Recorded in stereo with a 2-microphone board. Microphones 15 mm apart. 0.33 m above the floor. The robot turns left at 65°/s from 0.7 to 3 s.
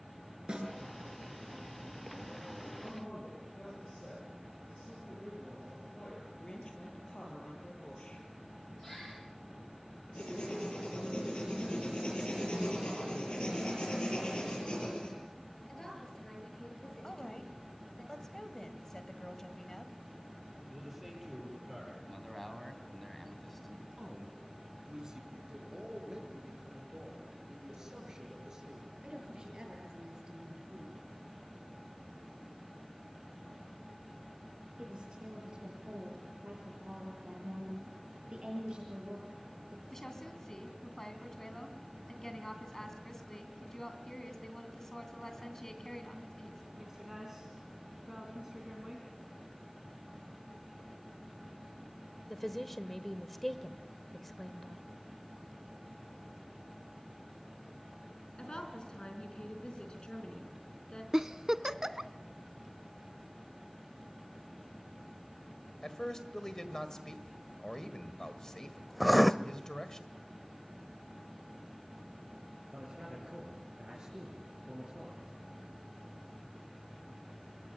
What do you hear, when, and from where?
0.5 s a snare drum: 65° right (ahead or behind), 6 m
2.8 s a man speaking: 60° left (ahead or behind), 7.5 m; by 6.3 s 50° left (ahead or behind), 7.5 m
6.4 s a woman speaking: 80° left, 6.5 m
8.8 s a bird: 20° left (ahead or behind), 6.5 m
10.2 s writing: 80° left, 8.5 m
15.7 s a woman speaking: 35° left (ahead or behind), 8 m
17.0 s a woman speaking: 30° left (ahead or behind), 2 m
20.7 s a man speaking: 10° right (ahead or behind), 9.5 m
22.1 s a man speaking: 15° left (ahead or behind), 2.5 m
24.0 s a man speaking: 45° right (ahead or behind), 4 m
25.4 s a man speaking: 30° right (ahead or behind), 6.5 m
29.0 s a woman speaking: 50° right (ahead or behind), 7 m
34.8 s a woman speaking: 70° right (ahead or behind), 6 m
39.9 s a woman speaking: 35° left (ahead or behind), 3 m
46.8 s a woman speaking: 20° right (ahead or behind), 3 m
52.3 s a woman speaking: 15° left (ahead or behind), 1.2 m
58.4 s a woman speaking: 60° left (ahead or behind), 4.5 m
61.1 s a giggle: 30° right (ahead or behind), 0.6 m
65.8 s a man speaking: 35° left (ahead or behind), 1.7 m
69.0 s writing: 5° left (ahead or behind), 0.6 m
72.7 s a man speaking: 45° right (ahead or behind), 5.5 m